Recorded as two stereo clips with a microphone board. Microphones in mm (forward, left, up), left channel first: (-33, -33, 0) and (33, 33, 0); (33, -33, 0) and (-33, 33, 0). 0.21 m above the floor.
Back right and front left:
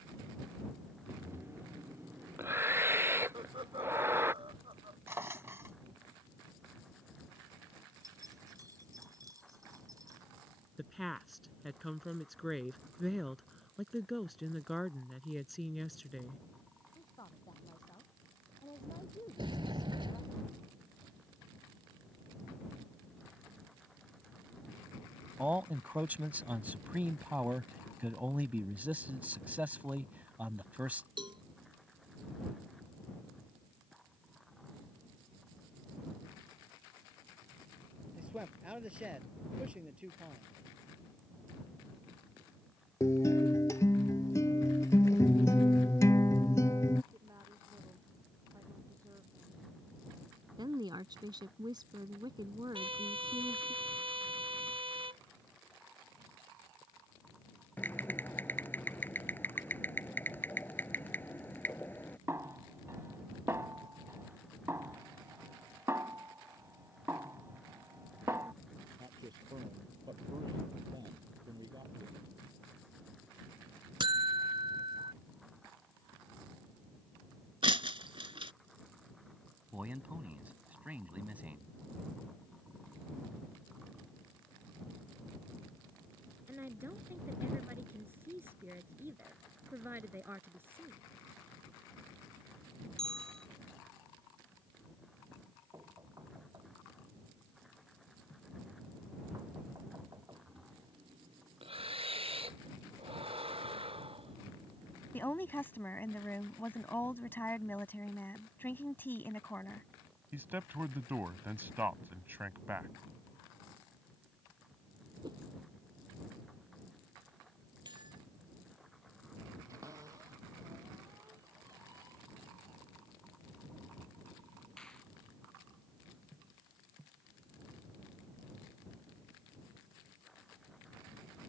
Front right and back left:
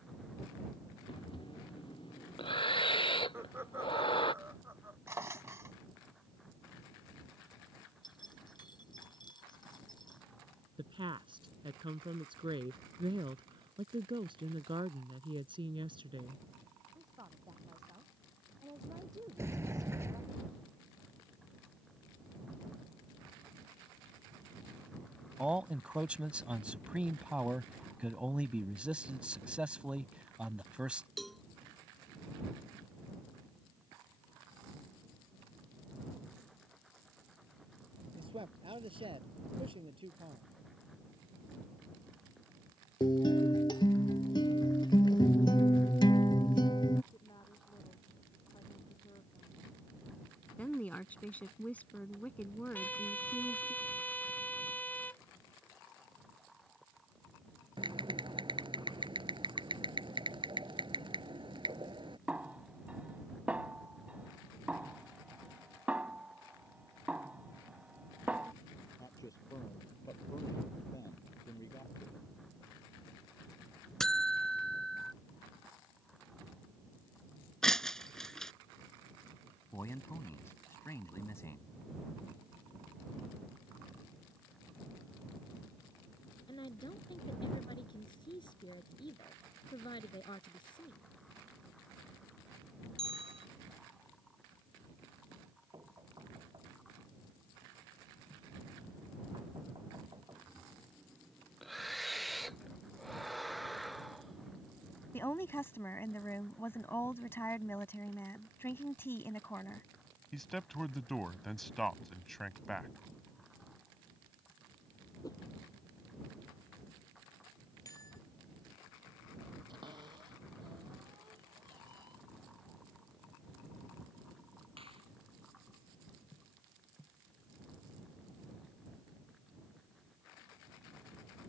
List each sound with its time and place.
1.1 s breathing: 20° right
3.3 s laughter: 70° left
5.1 s a drawer: 95° left
8.0 s keys jangling: 5° right
10.8 s a woman speaking: 135° left
16.9 s a woman speaking: 175° right
19.4 s a sliding door: 75° left
25.4 s a man speaking: 80° left
31.2 s a cowbell: 45° left
38.2 s a man speaking: 125° left
43.0 s a guitar: 80° right
47.1 s a woman speaking: 10° right
50.6 s a woman speaking: 25° left
52.7 s a trumpet: 25° left
57.8 s typing on a keyboard: 155° left
62.3 s a snare drum: 75° left
69.0 s a man speaking: 5° left
74.0 s a buzzer: 40° left
77.6 s breaking glass: 40° left
79.7 s a man speaking: 15° right
86.5 s a woman speaking: 20° right
93.0 s a bell: 145° left
95.7 s knocking: 100° left
100.3 s breathing: 45° left
105.1 s a woman speaking: 85° right
110.3 s a man speaking: 40° left
115.2 s a whoosh: 5° left
117.8 s a bell: 10° left
119.7 s a cupboard door: 100° left
124.8 s a finger snap: 145° left